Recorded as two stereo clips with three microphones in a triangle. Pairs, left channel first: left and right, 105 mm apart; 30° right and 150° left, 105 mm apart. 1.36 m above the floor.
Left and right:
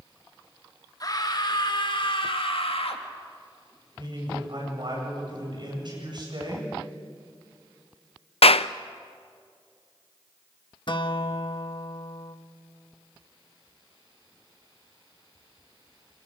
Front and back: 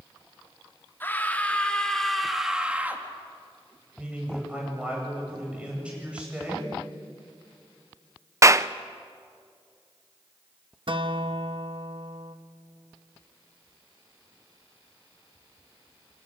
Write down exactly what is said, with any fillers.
Meaning that I'm liable to put an end to your stay?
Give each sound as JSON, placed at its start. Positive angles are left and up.
{"t": 1.0, "sound": "a scream", "azimuth_deg": 40, "distance_m": 3.5}
{"t": 4.0, "sound": "a man speaking", "azimuth_deg": -130, "distance_m": 9.0}
{"t": 8.4, "sound": "a clap", "azimuth_deg": 95, "distance_m": 0.6}
{"t": 10.9, "sound": "a guitar", "azimuth_deg": 120, "distance_m": 1.3}